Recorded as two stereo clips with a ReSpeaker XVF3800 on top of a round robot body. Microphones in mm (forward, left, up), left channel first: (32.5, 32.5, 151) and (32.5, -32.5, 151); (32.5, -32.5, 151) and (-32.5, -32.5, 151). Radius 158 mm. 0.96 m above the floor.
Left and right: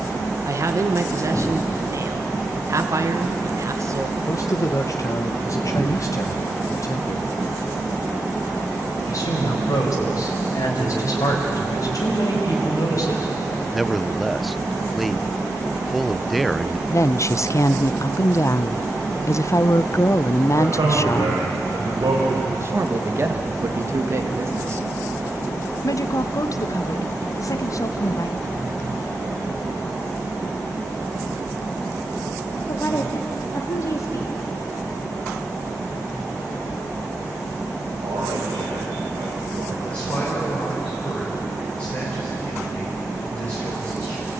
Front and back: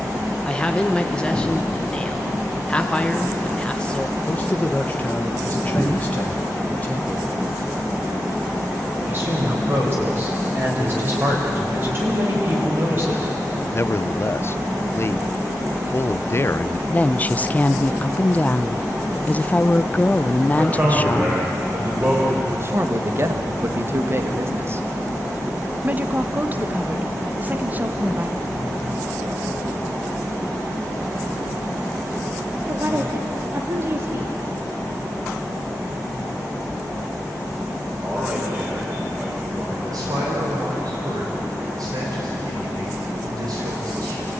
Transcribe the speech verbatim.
I have in my possession nail, half iron, half silver. What's the Dutch town? It's a Chinese town. The temple. He's showing how pro it is, and it's disheartening because too many people notice it. Nevertheless, Lee, full of daring. Then she scanned me up and down, as if I were a girl in a mantle shop. Horrible to get looking through big business. Medyakov, go to the cupboard. Second shelf from the right. What is it? How come you speak? All right, this fire alarm is heard. Snatches the company. This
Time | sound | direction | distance
0.5 | a man speaking | 70° right | 1.3 m
4.3 | a man speaking | 65° left | 1.0 m
9.1 | a woman speaking | 125° left | 5 m
13.7 | a man speaking | straight ahead | 0.7 m
16.9 | a woman speaking | 60° left | 0.6 m
20.6 | a man speaking | 120° right | 4 m
22.5 | a man speaking | 135° right | 1.9 m
25.8 | a woman speaking | 120° left | 0.9 m
32.7 | a woman speaking | 130° left | 2.5 m
38.0 | a man speaking | 115° right | 4.5 m
39.9 | a man speaking | 160° left | 4.5 m